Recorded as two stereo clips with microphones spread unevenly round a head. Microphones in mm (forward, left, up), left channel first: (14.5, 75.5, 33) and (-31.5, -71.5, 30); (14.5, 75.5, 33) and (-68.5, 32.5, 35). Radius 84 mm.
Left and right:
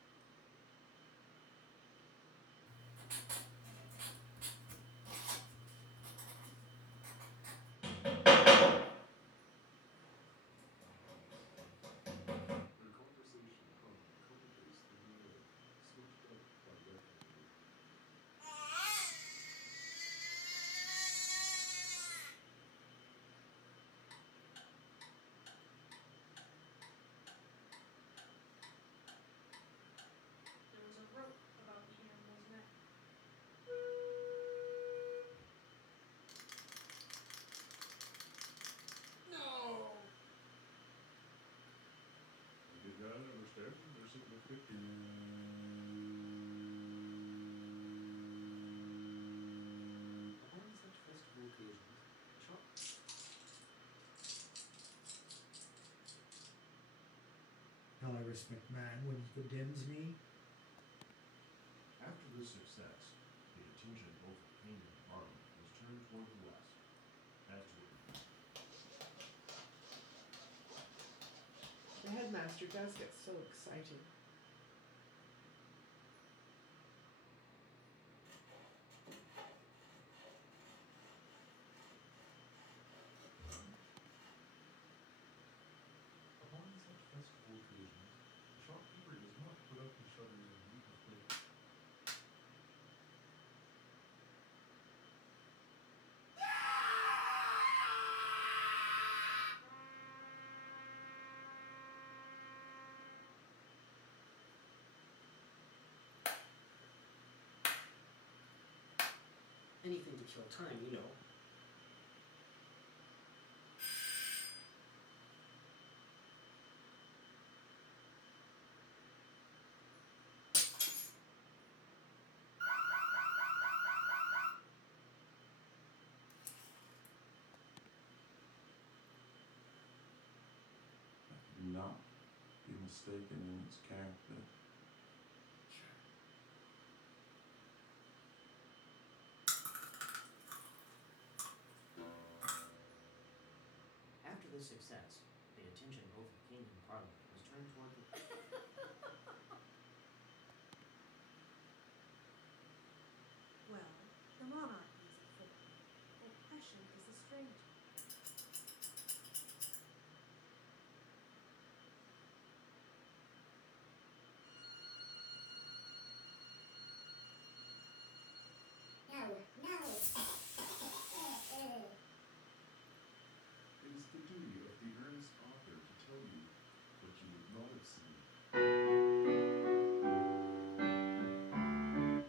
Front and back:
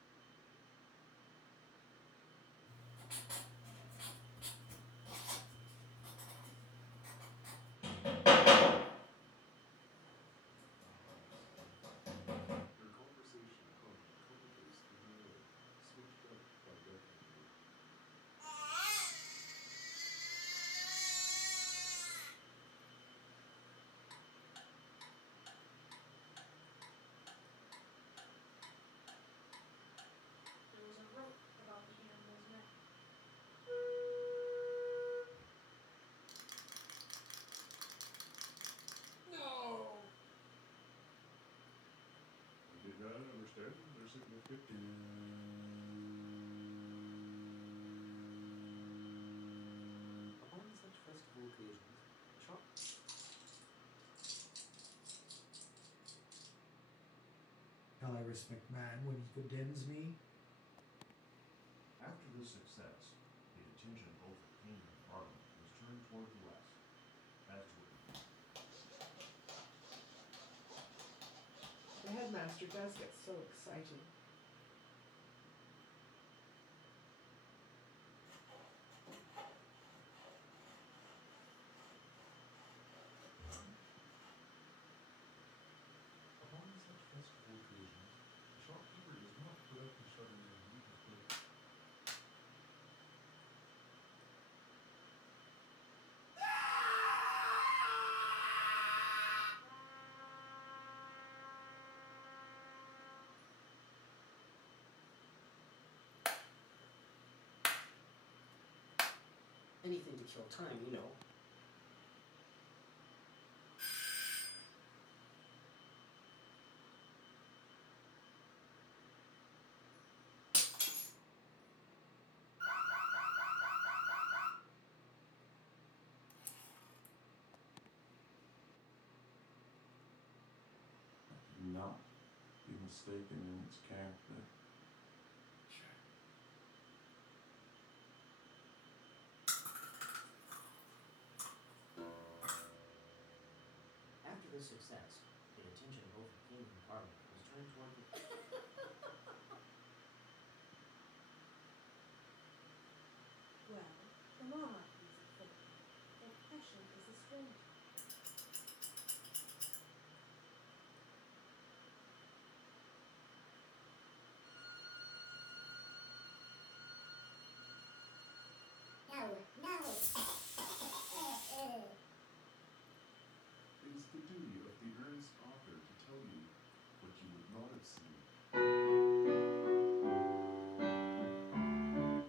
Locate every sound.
2.7 s writing: 70° right, 0.9 m
7.8 s hammering: 20° right, 0.8 m
12.8 s a man speaking: 115° left, 1.7 m
18.4 s a baby crying: 150° left, 1.2 m
24.1 s ticking: 115° left, 2 m
30.7 s a woman speaking: 140° right, 1.5 m
33.7 s a flute: straight behind, 1.5 m
35.3 s ticking: 160° left, 0.5 m
39.3 s a man speaking: 105° right, 1.0 m
42.6 s a man speaking: 140° right, 1.0 m
44.7 s singing: straight behind, 1.2 m
50.4 s a man speaking: 90° left, 0.9 m
52.8 s chewing: 160° left, 1.3 m
58.0 s a man speaking: 90° left, 2 m
62.0 s a man speaking: 70° right, 1.3 m
67.9 s a zipper: 150° right, 0.9 m
72.0 s a woman speaking: 65° right, 0.6 m
78.2 s sawing: 80° right, 1.1 m
83.4 s a splash: straight behind, 0.8 m
86.4 s a man speaking: 175° right, 1.3 m
91.3 s a clap: 165° right, 0.9 m
96.4 s a scream: 85° left, 2 m
99.6 s a trumpet: 145° left, 1.9 m
106.2 s a clap: 120° left, 0.6 m
109.8 s a man speaking: 75° left, 1.0 m
113.8 s a doorbell: 110° left, 1.8 m
120.5 s breaking glass: 135° left, 2.5 m
122.6 s an alarm: 135° right, 0.9 m
126.3 s a camera shutter: 100° left, 0.5 m
131.3 s a man speaking: 140° right, 1.3 m
135.7 s whispering: 105° left, 1.0 m
139.5 s chewing: 105° right, 0.8 m
142.0 s a guitar: 115° left, 1.9 m
144.2 s a man speaking: 165° left, 1.2 m
148.1 s a giggle: 175° left, 0.7 m
153.7 s a woman speaking: 100° right, 0.6 m
158.0 s scissors: 105° left, 1.2 m
164.4 s a violin: 135° left, 0.8 m
169.1 s a cough: 115° left, 1.9 m
173.8 s a man speaking: 85° left, 1.6 m
178.5 s a piano: 115° right, 0.8 m